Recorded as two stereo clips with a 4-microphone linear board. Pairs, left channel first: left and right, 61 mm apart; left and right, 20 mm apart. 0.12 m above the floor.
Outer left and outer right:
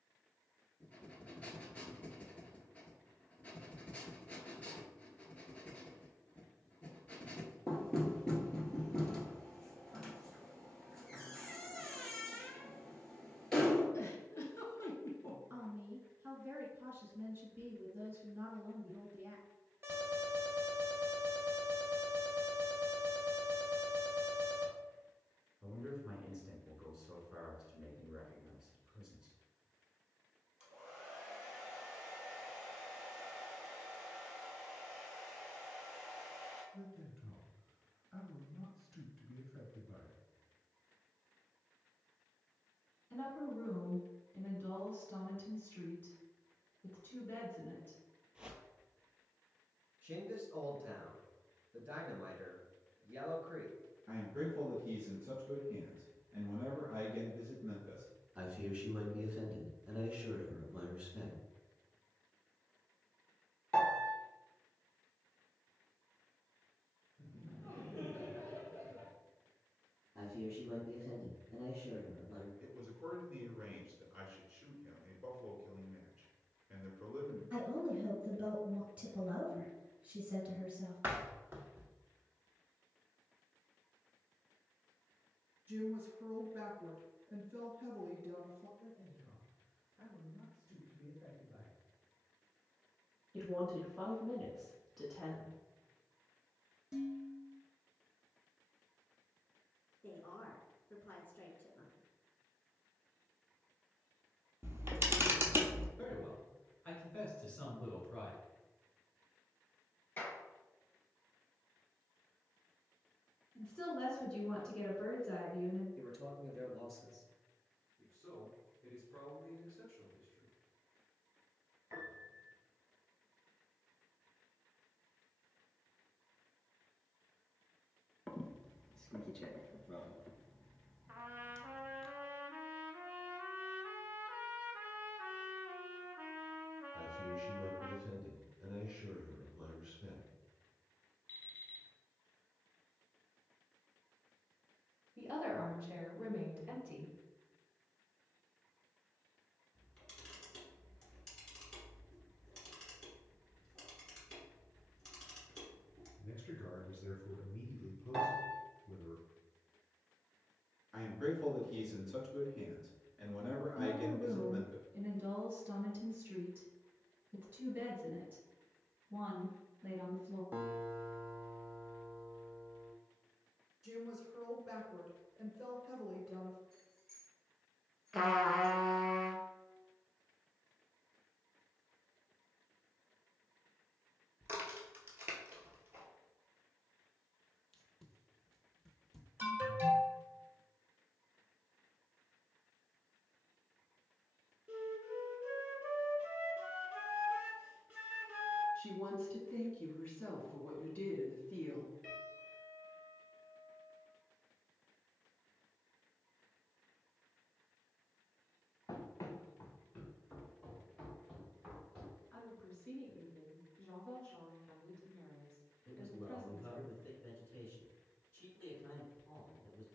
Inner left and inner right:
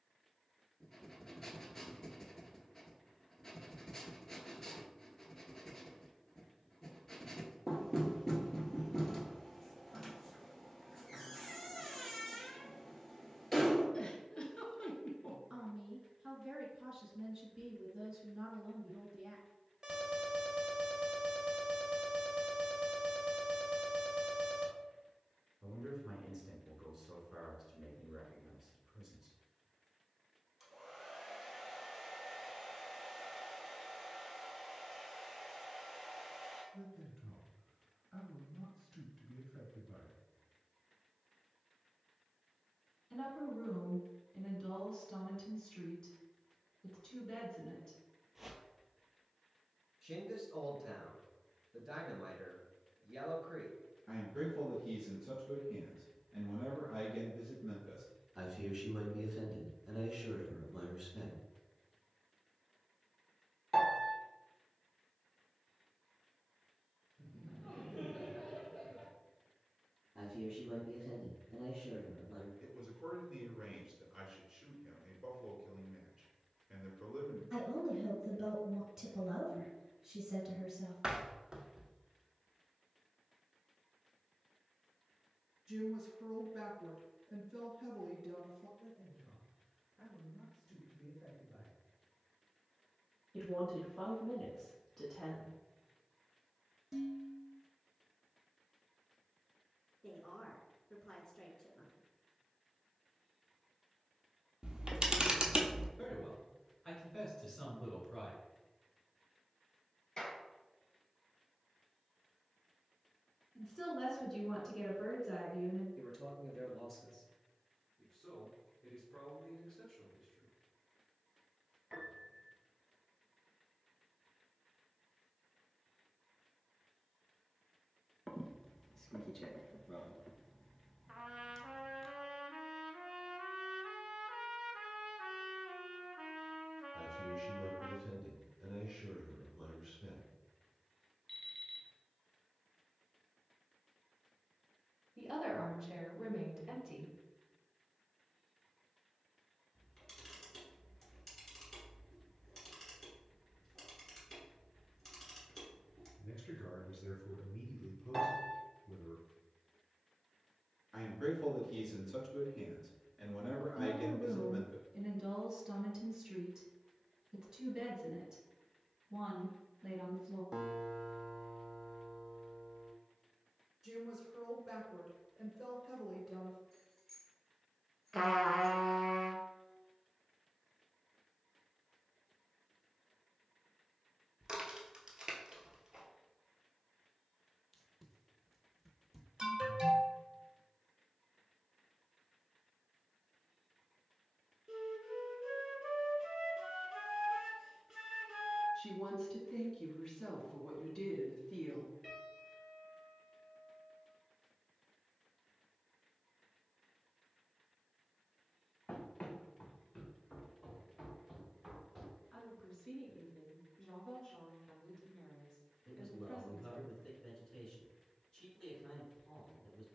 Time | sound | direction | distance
0.8 | breathing | 25° left (ahead or behind) | 0.7 m
7.7 | knocking | 10° left (ahead or behind) | 1.4 m
13.9 | a giggle | 45° left (ahead or behind) | 0.7 m
15.5 | a woman speaking | 40° right (ahead or behind) | 1.4 m
19.8 | an alarm | 35° right (ahead or behind) | 1.1 m
25.6 | a man speaking | 15° right (ahead or behind) | 1.3 m
30.6 | a hair dryer | 15° right (ahead or behind) | 1.6 m
36.7 | a man speaking | centre (ahead or behind) | 1.3 m
43.1 | a woman speaking | 35° left (ahead or behind) | 1.7 m
48.4 | a whoosh | 15° right (ahead or behind) | 0.6 m
50.0 | a man speaking | 30° right (ahead or behind) | 1.8 m
54.1 | a man speaking | 35° right (ahead or behind) | 1.9 m
58.4 | a man speaking | 20° right (ahead or behind) | 1.1 m
63.7 | a piano | 20° left (ahead or behind) | 1.2 m
67.2 | laughter | 20° left (ahead or behind) | 1.6 m
70.2 | a man speaking | 10° right (ahead or behind) | 1.7 m
72.6 | a man speaking | 15° right (ahead or behind) | 1.3 m
77.5 | a woman speaking | 20° right (ahead or behind) | 1.6 m
81.0 | a door slam | 30° right (ahead or behind) | 0.8 m
85.7 | a woman speaking | 30° right (ahead or behind) | 2.0 m
88.8 | a man speaking | 20° right (ahead or behind) | 1.7 m
93.3 | a woman speaking | centre (ahead or behind) | 1.2 m
96.9 | dishes clattering | 10° right (ahead or behind) | 0.8 m
100.0 | a woman speaking | 30° left (ahead or behind) | 1.2 m
104.6 | a camera shutter | 40° right (ahead or behind) | 0.7 m
106.0 | a man speaking | 25° left (ahead or behind) | 1.9 m
110.2 | a clap | 30° left (ahead or behind) | 1.6 m
113.5 | a woman speaking | 15° left (ahead or behind) | 1.5 m
116.0 | a man speaking | centre (ahead or behind) | 1.8 m
118.0 | a man speaking | centre (ahead or behind) | 1.9 m
121.9 | a piano | 45° right (ahead or behind) | 1.3 m
128.3 | a squeak | 10° left (ahead or behind) | 0.6 m
131.1 | a trumpet | 30° right (ahead or behind) | 0.5 m
136.9 | a man speaking | 10° right (ahead or behind) | 1.6 m
141.3 | an alarm clock | 35° left (ahead or behind) | 0.9 m
145.2 | a woman speaking | 25° right (ahead or behind) | 1.9 m
149.8 | a camera shutter | 10° left (ahead or behind) | 1.6 m
156.2 | a man speaking | 25° left (ahead or behind) | 1.7 m
158.1 | a piano | centre (ahead or behind) | 1.7 m
160.9 | a man speaking | centre (ahead or behind) | 1.5 m
163.8 | a woman speaking | 30° right (ahead or behind) | 1.8 m
170.5 | a guitar | 30° right (ahead or behind) | 0.9 m
173.8 | a woman speaking | 5° right (ahead or behind) | 1.6 m
176.7 | keys jangling | 5° left (ahead or behind) | 1.7 m
178.1 | a trumpet | centre (ahead or behind) | 0.6 m
184.4 | a crack | 40° right (ahead or behind) | 0.9 m
187.7 | tape being pulled | 5° left (ahead or behind) | 0.8 m
189.4 | an alarm | 35° right (ahead or behind) | 1.1 m
194.7 | a flute | 25° right (ahead or behind) | 0.9 m
198.8 | a woman speaking | 25° left (ahead or behind) | 1.1 m
202.0 | a piano | centre (ahead or behind) | 1.8 m
208.9 | running footsteps | 85° left | 0.9 m
212.3 | a woman speaking | 25° left (ahead or behind) | 1.5 m
215.8 | a man speaking | 25° left (ahead or behind) | 1.7 m